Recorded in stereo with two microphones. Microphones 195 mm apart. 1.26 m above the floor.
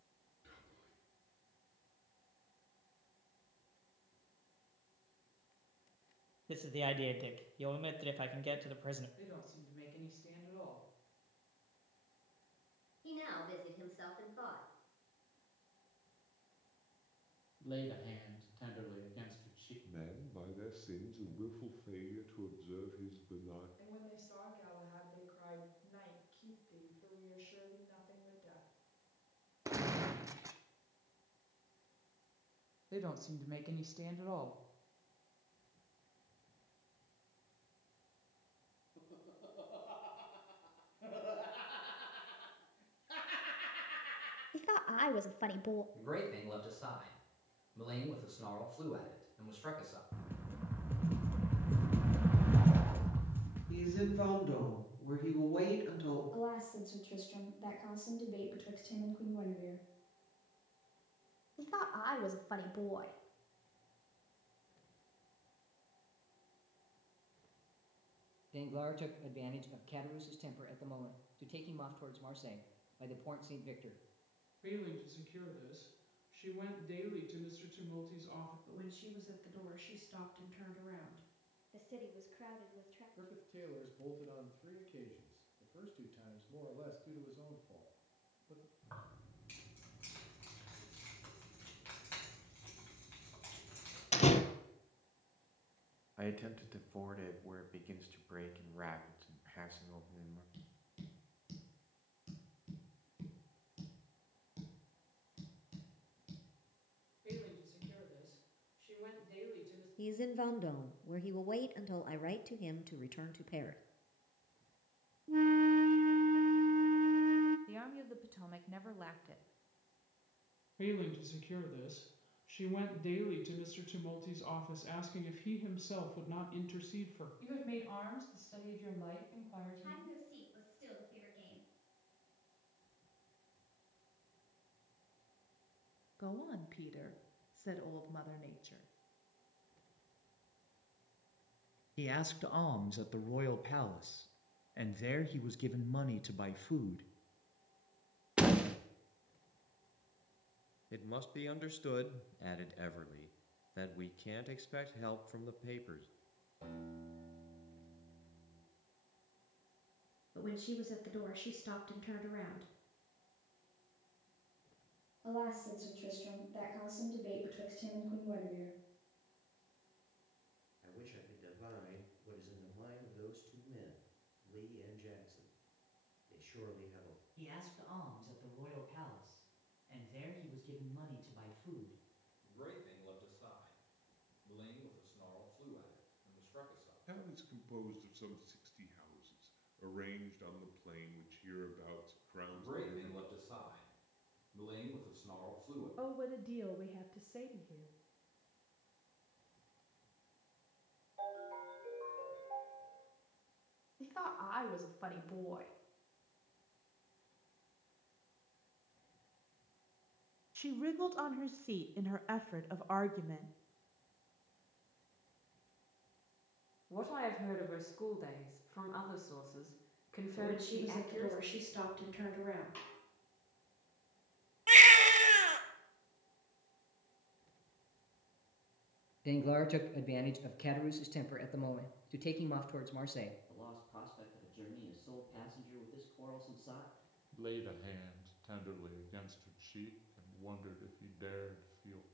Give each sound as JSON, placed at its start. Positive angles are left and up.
{"t": 0.4, "sound": "whispering", "side_deg": -85, "distance_m": 5.5}
{"t": 6.5, "sound": "a man speaking", "side_deg": -30, "distance_m": 0.9}
{"t": 9.2, "sound": "a woman speaking", "side_deg": 80, "distance_m": 3.5}
{"t": 13.0, "sound": "a woman speaking", "side_deg": 90, "distance_m": 3.5}
{"t": 17.6, "sound": "a man speaking", "side_deg": 25, "distance_m": 2.5}
{"t": 19.9, "sound": "a man speaking", "side_deg": -5, "distance_m": 1.1}
{"t": 23.8, "sound": "a woman speaking", "side_deg": 80, "distance_m": 4.0}
{"t": 29.6, "sound": "a gunshot", "side_deg": -15, "distance_m": 0.5}
{"t": 32.9, "sound": "a woman speaking", "side_deg": -20, "distance_m": 1.3}
{"t": 39.0, "sound": "laughter", "side_deg": 50, "distance_m": 3.0}
{"t": 44.5, "sound": "a woman speaking", "side_deg": 40, "distance_m": 0.5}
{"t": 45.9, "sound": "a man speaking", "side_deg": 0, "distance_m": 4.5}
{"t": 50.1, "sound": "a rattle", "side_deg": -10, "distance_m": 0.7}
{"t": 53.7, "sound": "a woman speaking", "side_deg": 80, "distance_m": 3.0}
{"t": 56.3, "sound": "a woman speaking", "side_deg": 25, "distance_m": 3.0}
{"t": 61.6, "sound": "a woman speaking", "side_deg": 20, "distance_m": 1.3}
{"t": 68.5, "sound": "a man speaking", "side_deg": -30, "distance_m": 1.3}
{"t": 74.6, "sound": "a woman speaking", "side_deg": -65, "distance_m": 3.0}
{"t": 78.7, "sound": "a woman speaking", "side_deg": -75, "distance_m": 3.5}
{"t": 81.7, "sound": "a woman speaking", "side_deg": -35, "distance_m": 2.0}
{"t": 83.2, "sound": "a man speaking", "side_deg": -30, "distance_m": 1.6}
{"t": 88.8, "sound": "keys jangling", "side_deg": 10, "distance_m": 4.5}
{"t": 94.1, "sound": "a door slam", "side_deg": 35, "distance_m": 0.7}
{"t": 96.2, "sound": "a man speaking", "side_deg": -10, "distance_m": 1.2}
{"t": 100.5, "sound": "tapping", "side_deg": -35, "distance_m": 3.0}
{"t": 107.2, "sound": "a woman speaking", "side_deg": -65, "distance_m": 6.0}
{"t": 110.0, "sound": "a woman speaking", "side_deg": 45, "distance_m": 0.6}
{"t": 115.3, "sound": "a flute", "side_deg": -45, "distance_m": 0.5}
{"t": 117.7, "sound": "a woman speaking", "side_deg": -10, "distance_m": 1.0}
{"t": 120.8, "sound": "a woman speaking", "side_deg": 40, "distance_m": 1.7}
{"t": 127.4, "sound": "a woman speaking", "side_deg": 10, "distance_m": 6.0}
{"t": 129.8, "sound": "a woman speaking", "side_deg": -85, "distance_m": 6.0}
{"t": 136.2, "sound": "a woman speaking", "side_deg": 70, "distance_m": 0.8}
{"t": 142.0, "sound": "a man speaking", "side_deg": 70, "distance_m": 0.5}
{"t": 148.4, "sound": "a door slam", "side_deg": -5, "distance_m": 0.7}
{"t": 150.9, "sound": "a man speaking", "side_deg": 75, "distance_m": 0.5}
{"t": 156.6, "sound": "a guitar", "side_deg": -40, "distance_m": 5.5}
{"t": 160.3, "sound": "a woman speaking", "side_deg": 70, "distance_m": 1.4}
{"t": 165.2, "sound": "a woman speaking", "side_deg": -35, "distance_m": 3.5}
{"t": 170.8, "sound": "a man speaking", "side_deg": -55, "distance_m": 3.0}
{"t": 177.4, "sound": "a man speaking", "side_deg": -65, "distance_m": 6.0}
{"t": 182.4, "sound": "a man speaking", "side_deg": 85, "distance_m": 3.5}
{"t": 187.1, "sound": "a man speaking", "side_deg": -60, "distance_m": 1.2}
{"t": 192.5, "sound": "a man speaking", "side_deg": -20, "distance_m": 3.5}
{"t": 196.0, "sound": "a woman speaking", "side_deg": -5, "distance_m": 1.0}
{"t": 201.2, "sound": "a ringtone", "side_deg": -40, "distance_m": 5.0}
{"t": 204.0, "sound": "a woman speaking", "side_deg": 5, "distance_m": 2.0}
{"t": 210.6, "sound": "a woman speaking", "side_deg": -10, "distance_m": 0.8}
{"t": 216.9, "sound": "a woman speaking", "side_deg": 15, "distance_m": 2.0}
{"t": 220.4, "sound": "a woman speaking", "side_deg": -65, "distance_m": 4.5}
{"t": 222.8, "sound": "a snare drum", "side_deg": 10, "distance_m": 3.5}
{"t": 224.7, "sound": "a baby crying", "side_deg": -40, "distance_m": 0.7}
{"t": 229.2, "sound": "a man speaking", "side_deg": 50, "distance_m": 0.9}
{"t": 233.5, "sound": "a man speaking", "side_deg": 25, "distance_m": 2.0}
{"t": 237.3, "sound": "a man speaking", "side_deg": -20, "distance_m": 1.2}